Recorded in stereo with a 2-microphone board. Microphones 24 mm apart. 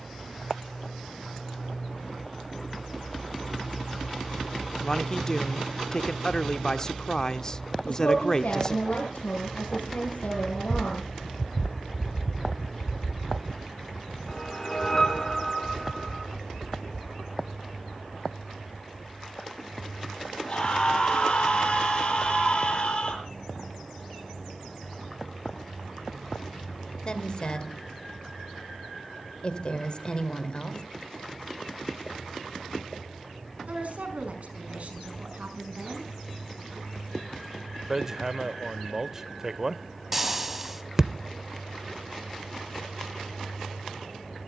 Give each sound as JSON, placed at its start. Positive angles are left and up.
{"t": 4.8, "sound": "a man speaking", "side_deg": 25, "distance_m": 0.7}
{"t": 7.8, "sound": "a woman speaking", "side_deg": 70, "distance_m": 8.0}
{"t": 14.3, "sound": "a whoosh", "side_deg": 15, "distance_m": 3.5}
{"t": 20.5, "sound": "a scream", "side_deg": 35, "distance_m": 9.0}
{"t": 27.1, "sound": "a woman speaking", "side_deg": 35, "distance_m": 2.0}
{"t": 33.7, "sound": "a woman speaking", "side_deg": -70, "distance_m": 5.0}
{"t": 37.9, "sound": "hammering", "side_deg": -15, "distance_m": 0.6}
{"t": 40.1, "sound": "frying", "side_deg": -5, "distance_m": 2.0}